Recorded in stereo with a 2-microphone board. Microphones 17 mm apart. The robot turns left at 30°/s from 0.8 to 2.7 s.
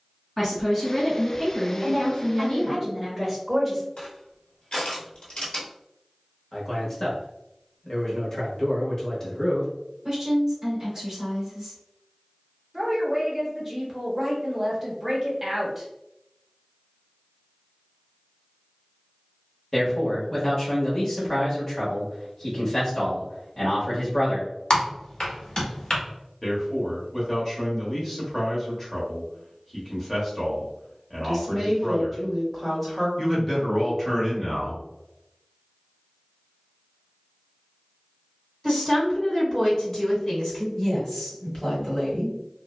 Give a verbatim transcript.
I suppose you read it in the paper in your And then, I California mean, imagine that I'm dressed gorgeous I glanced up. There was no trap door which led to the roof. Questions and exercises. Throw your weight against the G-pole right and left and break it out. Therefore, without showing the least surprise or trouble, he confessed all, and offered his brother. Therefore, without showing the least surprise or trouble, he confessed all, and offered his Dismay filled brother. Julian Cloud's heart. You had better all turn in now. To stump another boy to do a thing is con- Yes, replied the lady.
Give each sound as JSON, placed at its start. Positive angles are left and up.
{"t": 0.4, "sound": "a woman speaking", "azimuth_deg": 160, "distance_m": 1.9}
{"t": 1.8, "sound": "a woman speaking", "side_deg": -10, "distance_m": 1.1}
{"t": 4.0, "sound": "crushing", "side_deg": 60, "distance_m": 1.2}
{"t": 6.5, "sound": "a man speaking", "side_deg": 25, "distance_m": 0.9}
{"t": 10.1, "sound": "a woman speaking", "side_deg": -30, "distance_m": 1.2}
{"t": 12.7, "sound": "a woman speaking", "side_deg": 0, "distance_m": 1.0}
{"t": 19.7, "sound": "a man speaking", "side_deg": 20, "distance_m": 1.0}
{"t": 24.7, "sound": "typing on a keyboard", "side_deg": 45, "distance_m": 1.1}
{"t": 26.4, "sound": "a man speaking", "side_deg": 20, "distance_m": 0.9}
{"t": 31.2, "sound": "a woman speaking", "side_deg": 15, "distance_m": 1.7}
{"t": 33.2, "sound": "a man speaking", "side_deg": 25, "distance_m": 1.1}
{"t": 38.6, "sound": "a woman speaking", "side_deg": 40, "distance_m": 1.9}
{"t": 40.8, "sound": "a woman speaking", "side_deg": 55, "distance_m": 1.6}